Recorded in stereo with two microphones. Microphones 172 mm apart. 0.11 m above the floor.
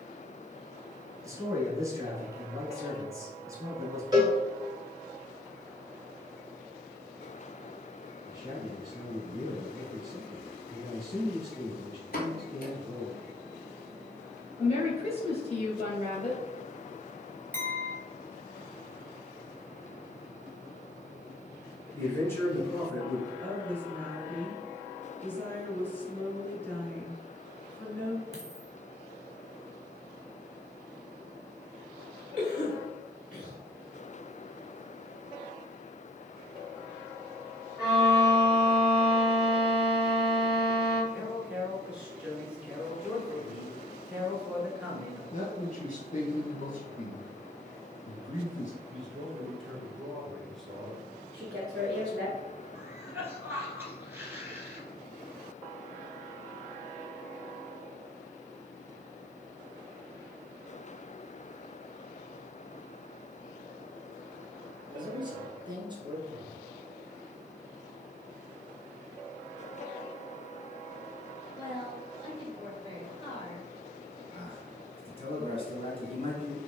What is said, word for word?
The story of this traffic in white servants is one of the most Shaggy is how you deal with every city. And I assume you see which things can go. A Merry Christmas to you, Bun Rabbit. The adventure of the prophet would of this malady, desire was slowly dying, for no Carol, carol, Christians, carol joyfully, carol for the coming. That which is stated must be. The grief is he's going to return to Broadway, so she gets her ears back. As a result, things were done. Well, I didn't work very hard. Ah, if the telegraph still active, he might be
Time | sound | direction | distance
1.2 | a man speaking | 20° right (ahead or behind) | 1.1 m
4.1 | a cowbell | 20° right (ahead or behind) | 1.7 m
8.3 | a man speaking | 20° right (ahead or behind) | 1.7 m
12.1 | a pop | 60° left (ahead or behind) | 1.0 m
14.6 | a woman speaking | 40° left (ahead or behind) | 1.8 m
17.5 | a clink | 50° right (ahead or behind) | 1.1 m
21.9 | a man speaking | 15° left (ahead or behind) | 1.5 m
23.4 | a woman speaking | 10° left (ahead or behind) | 1.2 m
28.3 | a dropped coin | 20° right (ahead or behind) | 0.9 m
32.4 | a cough | 5° right (ahead or behind) | 1.5 m
37.8 | a violin | 5° right (ahead or behind) | 1.3 m
41.1 | a man speaking | 5° right (ahead or behind) | 1.5 m
45.3 | a man speaking | 45° left (ahead or behind) | 1.7 m
48.9 | a man speaking | centre (ahead or behind) | 1.5 m
51.3 | a woman speaking | 5° left (ahead or behind) | 1.7 m
52.8 | a cough | 15° right (ahead or behind) | 1.2 m
64.9 | a man speaking | 25° right (ahead or behind) | 1.3 m
71.6 | a woman speaking | 30° right (ahead or behind) | 2.0 m
74.3 | a man speaking | 35° left (ahead or behind) | 1.4 m